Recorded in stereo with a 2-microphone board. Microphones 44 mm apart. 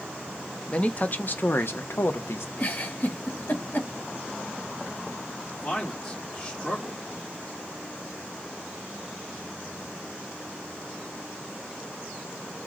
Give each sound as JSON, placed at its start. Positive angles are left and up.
{"t": 0.7, "sound": "a man speaking", "side_deg": 25, "distance_m": 0.9}
{"t": 2.6, "sound": "a giggle", "side_deg": 40, "distance_m": 1.5}
{"t": 5.5, "sound": "a man speaking", "side_deg": 10, "distance_m": 1.9}